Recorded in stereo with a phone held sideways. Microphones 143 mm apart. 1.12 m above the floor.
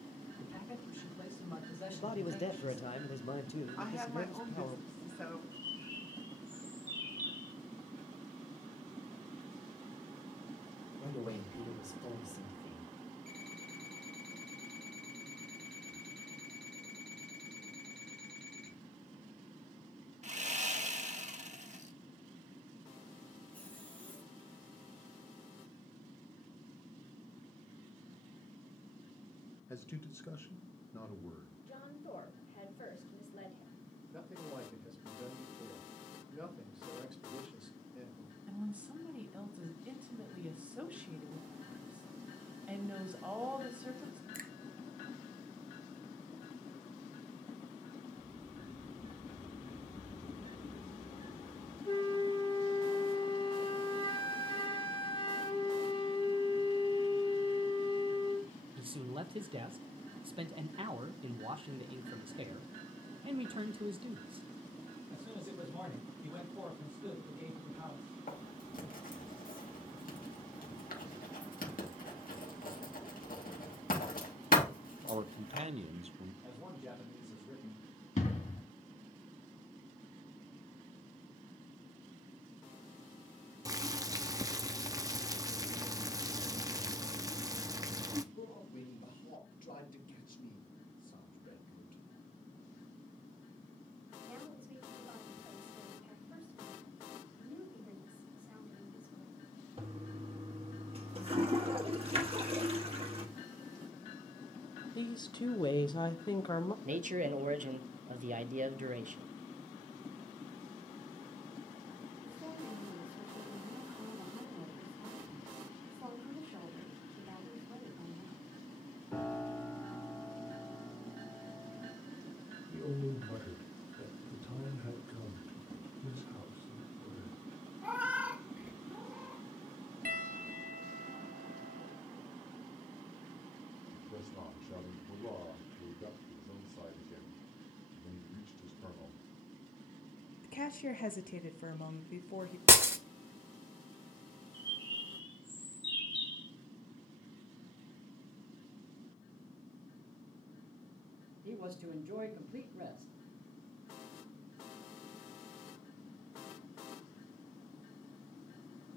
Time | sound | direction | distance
0.4 | a man speaking | 15° left (ahead or behind) | 6 m
1.9 | a man speaking | 45° left (ahead or behind) | 0.8 m
3.8 | a woman speaking | 5° left (ahead or behind) | 1.9 m
5.5 | a bird | 25° left (ahead or behind) | 1.8 m
11.0 | a man speaking | 20° left (ahead or behind) | 6.5 m
13.3 | an alarm clock | 5° left (ahead or behind) | 6 m
20.2 | sawing | 55° right (ahead or behind) | 1.0 m
23.5 | a zipper | 10° left (ahead or behind) | 7 m
29.7 | a man speaking | 20° left (ahead or behind) | 1.2 m
31.6 | a woman speaking | 65° left (ahead or behind) | 2.5 m
34.1 | a man speaking | 5° right (ahead or behind) | 2.5 m
38.5 | a woman speaking | 10° right (ahead or behind) | 1.7 m
44.3 | a finger snap | 75° right (ahead or behind) | 0.6 m
48.1 | a sliding door | 65° left (ahead or behind) | 3.5 m
51.9 | a flute | 40° left (ahead or behind) | 1.2 m
58.8 | a man speaking | 40° right (ahead or behind) | 0.9 m
65.1 | a man speaking | 20° right (ahead or behind) | 4.5 m
68.3 | writing | 80° left | 2 m
75.1 | a man speaking | 50° right (ahead or behind) | 0.6 m
76.4 | a man speaking | 5° right (ahead or behind) | 2.5 m
78.2 | an explosion | 55° left (ahead or behind) | 2.5 m
83.7 | boiling | 25° right (ahead or behind) | 0.6 m
88.3 | a man speaking | 75° left (ahead or behind) | 2.5 m
94.2 | a woman speaking | 10° right (ahead or behind) | 6 m
99.8 | a toilet flushing | 40° right (ahead or behind) | 1.6 m
105.0 | a woman speaking | 30° left (ahead or behind) | 0.8 m
106.8 | a man speaking | 65° right (ahead or behind) | 0.8 m
112.2 | a woman speaking | 15° right (ahead or behind) | 3 m
119.1 | a piano | 10° left (ahead or behind) | 2 m
122.7 | a man speaking | 15° right (ahead or behind) | 5 m
127.8 | a cat meowing | 10° right (ahead or behind) | 0.6 m
130.1 | a piano | 80° right | 0.7 m
133.9 | a man speaking | 5° left (ahead or behind) | 5.5 m
140.4 | a woman speaking | 75° left (ahead or behind) | 1.0 m
142.7 | breaking glass | 15° right (ahead or behind) | 0.7 m
144.5 | a bird | 35° right (ahead or behind) | 2.5 m
151.4 | a man speaking | 80° right | 1.3 m